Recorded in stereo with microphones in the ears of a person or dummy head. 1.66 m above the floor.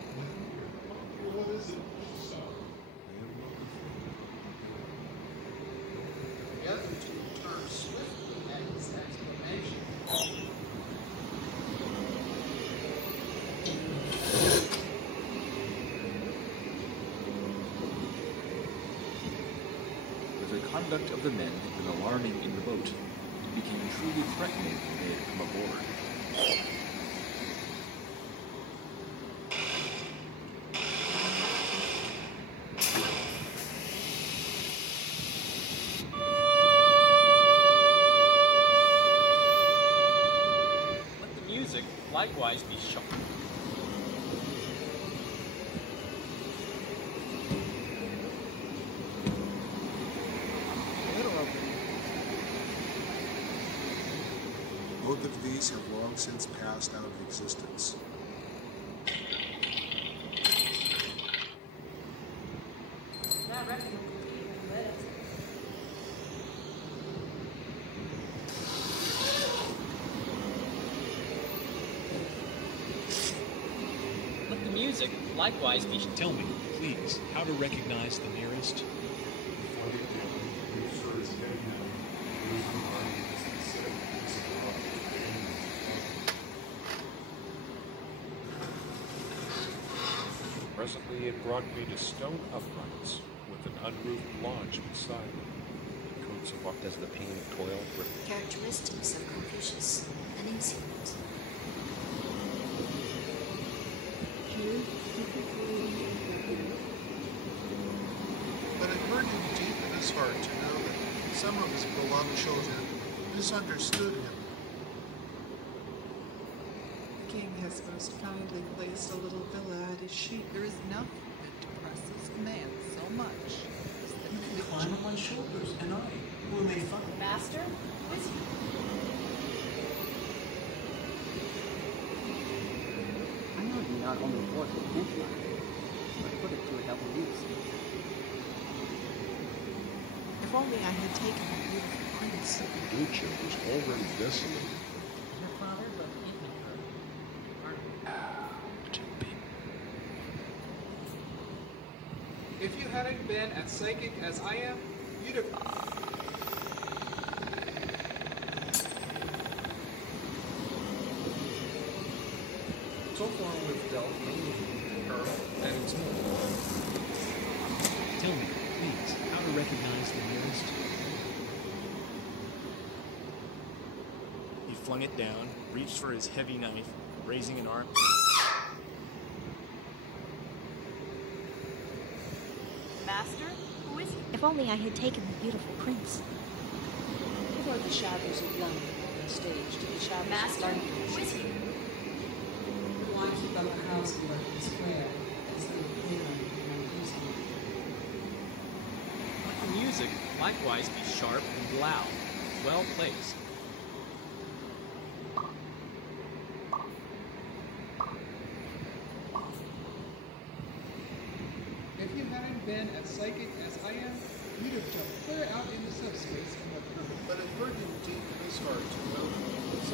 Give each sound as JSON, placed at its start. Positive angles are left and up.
{"t": 0.1, "sound": "a man speaking", "side_deg": 50, "distance_m": 6.5}
{"t": 3.1, "sound": "a man speaking", "side_deg": 75, "distance_m": 2.0}
{"t": 6.6, "sound": "a woman speaking", "side_deg": 70, "distance_m": 9.0}
{"t": 10.1, "sound": "a piano", "side_deg": 40, "distance_m": 0.7}
{"t": 13.4, "sound": "a sliding door", "side_deg": 55, "distance_m": 2.5}
{"t": 14.7, "sound": "a pop", "side_deg": 65, "distance_m": 3.0}
{"t": 20.4, "sound": "a man speaking", "side_deg": -25, "distance_m": 3.0}
{"t": 26.3, "sound": "a piano", "side_deg": -25, "distance_m": 0.7}
{"t": 29.5, "sound": "a blender", "side_deg": -10, "distance_m": 4.5}
{"t": 32.8, "sound": "sawing", "side_deg": 55, "distance_m": 0.8}
{"t": 36.1, "sound": "a violin", "side_deg": -10, "distance_m": 0.7}
{"t": 41.2, "sound": "a man speaking", "side_deg": 25, "distance_m": 1.1}
{"t": 43.1, "sound": "a thud", "side_deg": 65, "distance_m": 3.5}
{"t": 47.5, "sound": "a thud", "side_deg": 15, "distance_m": 1.0}
{"t": 51.1, "sound": "a woman speaking", "side_deg": 50, "distance_m": 1.3}
{"t": 55.0, "sound": "a man speaking", "side_deg": 70, "distance_m": 1.2}
{"t": 59.1, "sound": "typing on a keyboard", "side_deg": 65, "distance_m": 5.5}
{"t": 60.4, "sound": "a bell", "side_deg": 70, "distance_m": 6.0}
{"t": 63.4, "sound": "a woman speaking", "side_deg": 65, "distance_m": 7.0}
{"t": 68.5, "sound": "a zipper", "side_deg": 50, "distance_m": 5.5}
{"t": 73.1, "sound": "tape being pulled", "side_deg": -45, "distance_m": 3.0}
{"t": 74.5, "sound": "a man speaking", "side_deg": -25, "distance_m": 2.0}
{"t": 76.2, "sound": "a man speaking", "side_deg": 40, "distance_m": 0.8}
{"t": 79.5, "sound": "a man speaking", "side_deg": 70, "distance_m": 8.5}
{"t": 86.3, "sound": "a clink", "side_deg": -50, "distance_m": 1.4}
{"t": 88.4, "sound": "a sliding door", "side_deg": 80, "distance_m": 3.0}
{"t": 90.8, "sound": "a man speaking", "side_deg": -15, "distance_m": 1.4}
{"t": 96.8, "sound": "a man speaking", "side_deg": -10, "distance_m": 0.9}
{"t": 98.2, "sound": "a woman speaking", "side_deg": 85, "distance_m": 5.0}
{"t": 104.5, "sound": "a woman speaking", "side_deg": -40, "distance_m": 3.5}
{"t": 108.8, "sound": "a man speaking", "side_deg": -65, "distance_m": 2.0}
{"t": 113.9, "sound": "a squeak", "side_deg": -10, "distance_m": 0.6}
{"t": 117.2, "sound": "a woman speaking", "side_deg": -25, "distance_m": 3.5}
{"t": 120.5, "sound": "a woman speaking", "side_deg": -50, "distance_m": 1.0}
{"t": 124.3, "sound": "a man speaking", "side_deg": 90, "distance_m": 9.5}
{"t": 127.1, "sound": "a woman speaking", "side_deg": 15, "distance_m": 9.5}
{"t": 133.6, "sound": "a man speaking", "side_deg": -15, "distance_m": 0.8}
{"t": 140.4, "sound": "a woman speaking", "side_deg": 70, "distance_m": 0.8}
{"t": 142.6, "sound": "a man speaking", "side_deg": 50, "distance_m": 1.1}
{"t": 145.3, "sound": "a man speaking", "side_deg": 65, "distance_m": 1.5}
{"t": 148.1, "sound": "whispering", "side_deg": -5, "distance_m": 0.5}
{"t": 152.6, "sound": "a woman speaking", "side_deg": -10, "distance_m": 4.0}
{"t": 155.5, "sound": "a rattle", "side_deg": -20, "distance_m": 1.0}
{"t": 158.7, "sound": "a clunk", "side_deg": 90, "distance_m": 0.5}
{"t": 163.2, "sound": "a man speaking", "side_deg": -10, "distance_m": 6.0}
{"t": 165.2, "sound": "a zipper", "side_deg": 60, "distance_m": 1.7}
{"t": 168.2, "sound": "a man speaking", "side_deg": 60, "distance_m": 0.9}
{"t": 174.7, "sound": "a man speaking", "side_deg": 80, "distance_m": 0.5}
{"t": 177.9, "sound": "a scream", "side_deg": 75, "distance_m": 5.0}
{"t": 183.0, "sound": "a woman speaking", "side_deg": 15, "distance_m": 1.0}
{"t": 184.3, "sound": "a woman speaking", "side_deg": -40, "distance_m": 0.6}
{"t": 187.6, "sound": "a woman speaking", "side_deg": 25, "distance_m": 2.5}
{"t": 190.2, "sound": "a woman speaking", "side_deg": 80, "distance_m": 8.0}
{"t": 193.0, "sound": "a woman speaking", "side_deg": 65, "distance_m": 9.5}
{"t": 199.4, "sound": "a man speaking", "side_deg": 65, "distance_m": 0.7}
{"t": 205.4, "sound": "a pop", "side_deg": -35, "distance_m": 3.5}
{"t": 212.0, "sound": "a woman speaking", "side_deg": 45, "distance_m": 2.0}
{"t": 217.3, "sound": "a man speaking", "side_deg": -30, "distance_m": 6.0}